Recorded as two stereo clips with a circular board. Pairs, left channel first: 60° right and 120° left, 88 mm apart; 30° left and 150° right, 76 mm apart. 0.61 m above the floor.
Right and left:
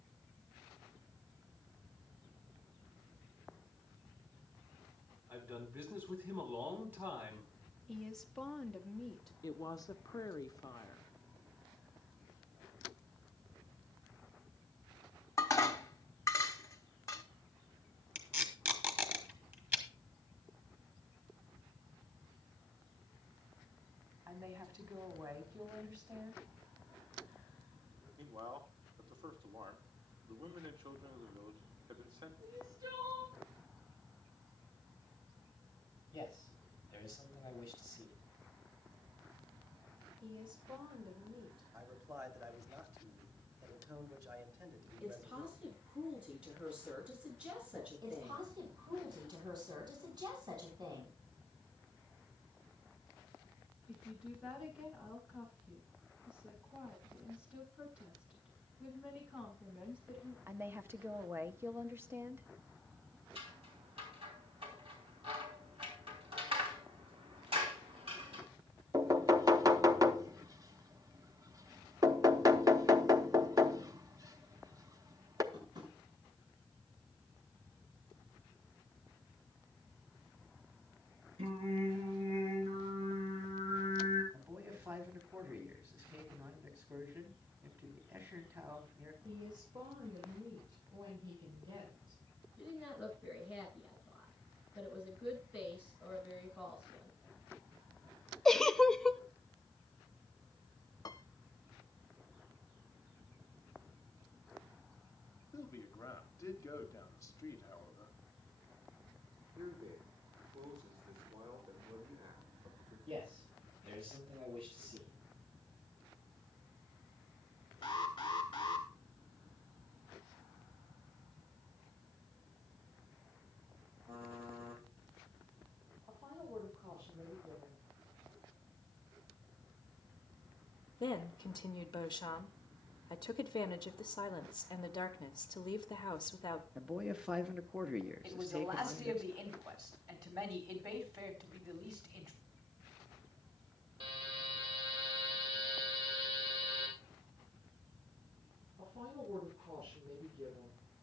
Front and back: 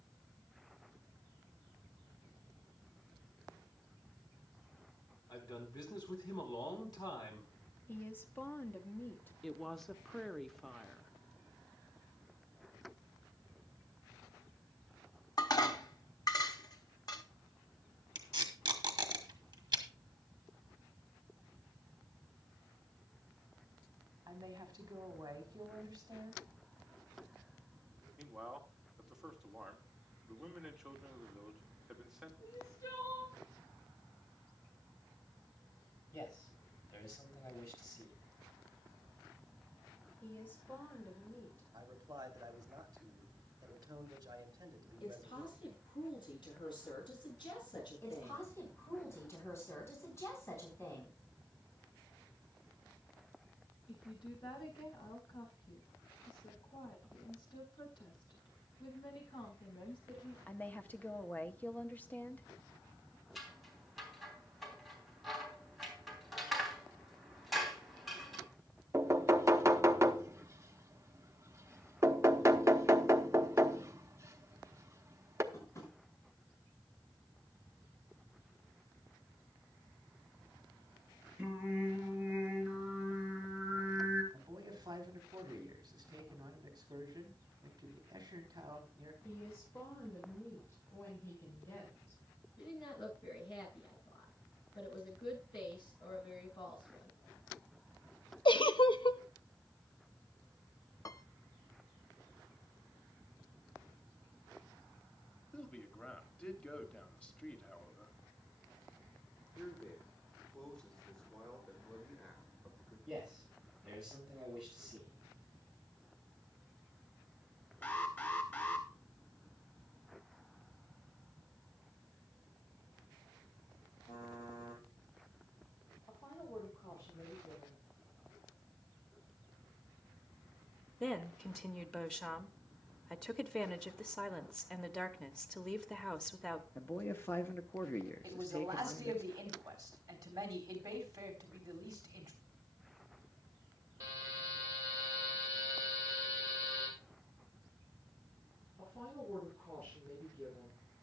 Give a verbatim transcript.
I've done business with him a long time. He is fond of meat. It was a prairie fire. And they have to go away, you'll understand? Meanwhile, at the first alarm, the women and children of the village have been sent. You stole! Yes, there is something I wish to see. He is fond of meat. I replied that I was not to eat, in a tone which I intended to be It's positive cruelty to her, sir, to suggest such a thing. It's positive cruelty to her, sir, to suggest such a thing. If you do that again, I'll cuff you, he said quietly, and still protested, with many compliments that he... I may have to go away, you'll understand? Years escaped on an excursion into the Escher town near. He is fond of meat when he can get it. You did not look very happy, I thought, but it was a good face or a very false one. Sylvia Graham did go down the street, however. Here then closes this wild and bloody act of the good. Yes, there is something I wish to see. A final word of caution, Lady Gillian. Then, continued Beauchamp, I took advantage of the silence and the darkness to leave the house without... A boy of five and a quarter years. It was the last day of the inquest, and to many it bade fair to be the least interesting. A final word of caution, Lady Gillian.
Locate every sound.
5.3 s a man speaking: 55° left, 4 m
7.9 s a woman speaking: 20° left, 1.0 m
9.4 s a woman speaking: 55° right, 0.7 m
15.4 s dishes clattering: 5° right, 0.9 m
18.1 s tape being pulled: 170° right, 1.5 m
24.3 s a woman speaking: 170° left, 3.5 m
28.2 s a man speaking: 125° left, 1.6 m
32.4 s crying: 75° left, 3.5 m
36.1 s a man speaking: 10° right, 3.5 m
40.2 s a woman speaking: 95° left, 5 m
41.7 s a man speaking: 175° left, 2.5 m
45.0 s a woman speaking: 40° left, 7.5 m
48.0 s a woman speaking: 80° left, 4 m
53.9 s a woman speaking: 40° left, 8.5 m
60.5 s a woman speaking: 80° left, 0.7 m
63.4 s scissors: 120° left, 3 m
68.9 s knocking: 160° left, 0.8 m
75.5 s tapping: 80° left, 6 m
81.4 s singing: 135° left, 3 m
84.3 s a man speaking: 170° left, 3 m
89.2 s a woman speaking: 85° left, 4.5 m
92.6 s a woman speaking: 50° left, 9.5 m
98.5 s a giggle: 25° left, 0.5 m
101.0 s a piano: 15° right, 0.7 m
105.5 s a man speaking: 35° right, 1.5 m
109.5 s a man speaking: 110° left, 2.5 m
113.1 s a man speaking: 125° left, 5.5 m
117.8 s an alarm: 35° right, 1.9 m
124.1 s typing on a keyboard: 55° left, 9.5 m
126.1 s a woman speaking: 65° left, 5 m
131.0 s a woman speaking: 50° right, 0.8 m
136.8 s a man speaking: 50° left, 0.7 m
138.2 s a man speaking: 165° left, 3.5 m
144.0 s a buzzer: 155° left, 6.5 m
148.8 s a woman speaking: 100° left, 7 m